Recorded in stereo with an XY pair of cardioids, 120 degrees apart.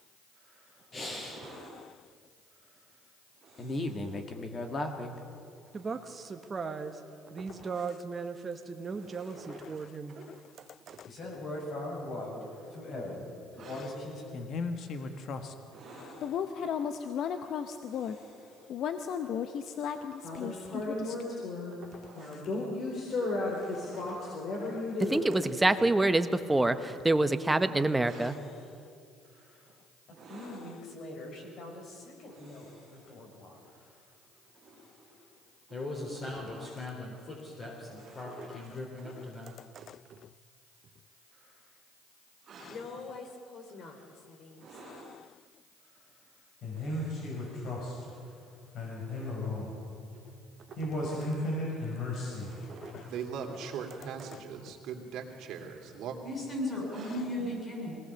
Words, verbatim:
In the evening, they can be heard laughing. To Buck's surprise, these dogs manifested no jealousy toward him. He sent word far and wide to Erin to always keep in him she would trust. The wolf had almost run across the wharf. Once on board, he slackened his pace and pulled his trigger. Don't you stir out of this box whenever you do. I think it was exactly where it is before there was a cabin in America. A few weeks later, she found a second note at the door block. There was a sound of scrambling footsteps, and the carpet came dripping up to them. No, I suppose not, Sabines. In him she would trust, and in him alone. He was infinite in mercy. They loved short passages, good deck chairs, long... These things are only a beginning.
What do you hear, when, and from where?
0.9 s breathing: 30° left, 3.5 m
3.6 s a woman speaking: 30° left, 1.8 m
5.7 s a woman speaking: 30° right, 1.1 m
11.1 s a man speaking: 50° left, 7.5 m
14.3 s a man speaking: 55° left, 1.5 m
16.2 s a woman speaking: 60° left, 0.9 m
20.2 s a woman speaking: 50° left, 4 m
25.0 s a man speaking: 10° right, 0.9 m
30.1 s a woman speaking: 55° left, 5.5 m
35.7 s a man speaking: 35° left, 4 m
42.7 s a woman speaking: 55° left, 3.5 m
46.6 s a man speaking: 60° left, 6 m
53.1 s a man speaking: 70° right, 3 m
56.2 s a woman speaking: 35° left, 6.5 m